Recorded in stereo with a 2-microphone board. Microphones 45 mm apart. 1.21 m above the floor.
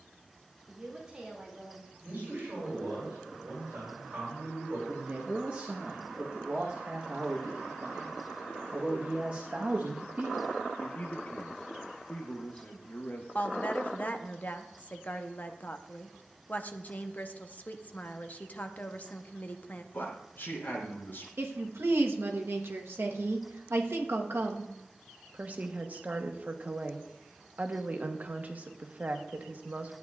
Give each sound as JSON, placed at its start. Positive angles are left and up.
{"t": 0.7, "sound": "a woman speaking", "side_deg": -25, "distance_m": 2.5}
{"t": 2.0, "sound": "a man speaking", "side_deg": -40, "distance_m": 5.5}
{"t": 4.9, "sound": "a man speaking", "side_deg": -35, "distance_m": 1.2}
{"t": 10.8, "sound": "a man speaking", "side_deg": 40, "distance_m": 0.9}
{"t": 13.3, "sound": "a woman speaking", "side_deg": 40, "distance_m": 0.8}
{"t": 19.9, "sound": "a man speaking", "side_deg": 50, "distance_m": 3.5}
{"t": 21.4, "sound": "a woman speaking", "side_deg": -70, "distance_m": 1.1}
{"t": 25.3, "sound": "a woman speaking", "side_deg": -35, "distance_m": 1.0}